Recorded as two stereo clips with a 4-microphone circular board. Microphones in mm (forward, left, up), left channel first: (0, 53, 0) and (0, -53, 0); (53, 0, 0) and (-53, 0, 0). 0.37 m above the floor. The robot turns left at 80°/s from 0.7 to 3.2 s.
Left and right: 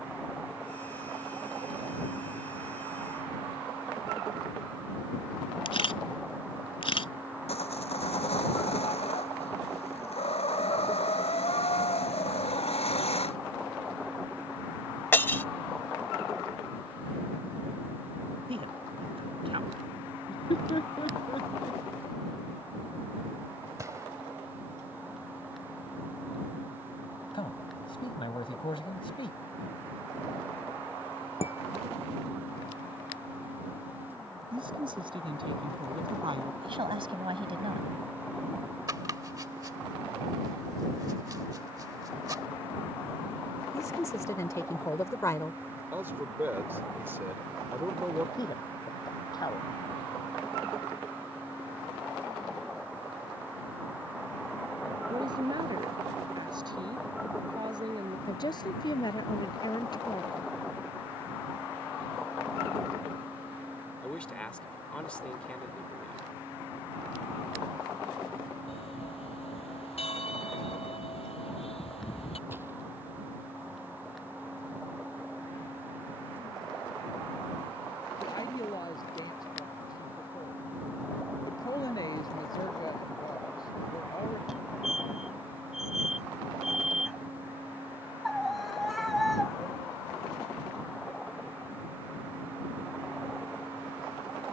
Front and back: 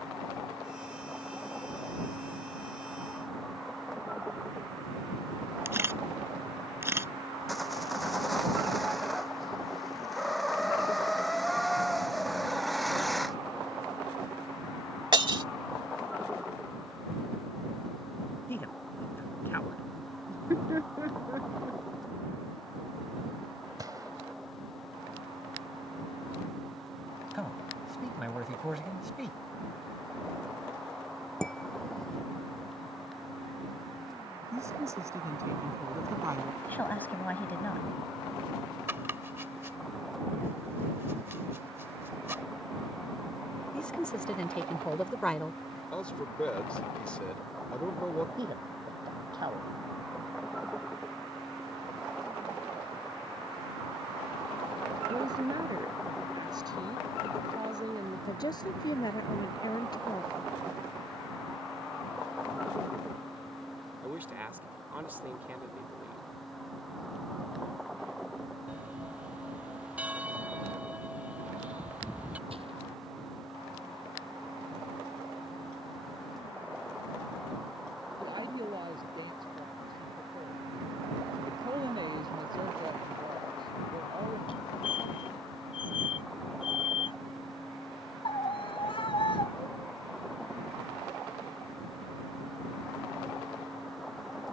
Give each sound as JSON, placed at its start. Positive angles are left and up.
{"t": 5.7, "sound": "a camera shutter", "azimuth_deg": 115}
{"t": 7.5, "sound": "sawing", "azimuth_deg": 90}
{"t": 15.1, "sound": "breaking glass", "azimuth_deg": 155}
{"t": 18.5, "sound": "a man speaking", "azimuth_deg": -65}
{"t": 20.3, "sound": "laughter", "azimuth_deg": 120}
{"t": 23.8, "sound": "a gunshot", "azimuth_deg": -140}
{"t": 27.3, "sound": "a man speaking", "azimuth_deg": 95}
{"t": 31.4, "sound": "dishes clattering", "azimuth_deg": 85}
{"t": 34.5, "sound": "a woman speaking", "azimuth_deg": -120}
{"t": 36.6, "sound": "a woman speaking", "azimuth_deg": -70}
{"t": 38.9, "sound": "chopping", "azimuth_deg": -125}
{"t": 43.7, "sound": "a woman speaking", "azimuth_deg": 75}
{"t": 45.9, "sound": "a man speaking", "azimuth_deg": -60}
{"t": 48.4, "sound": "a man speaking", "azimuth_deg": 140}
{"t": 55.1, "sound": "a woman speaking", "azimuth_deg": -135}
{"t": 58.3, "sound": "a woman speaking", "azimuth_deg": 45}
{"t": 64.0, "sound": "a man speaking", "azimuth_deg": 145}
{"t": 68.7, "sound": "a bell", "azimuth_deg": 105}
{"t": 72.5, "sound": "a gunshot", "azimuth_deg": -160}
{"t": 78.2, "sound": "a woman speaking", "azimuth_deg": 140}
{"t": 84.5, "sound": "a fire alarm", "azimuth_deg": -5}
{"t": 88.2, "sound": "a scream", "azimuth_deg": 0}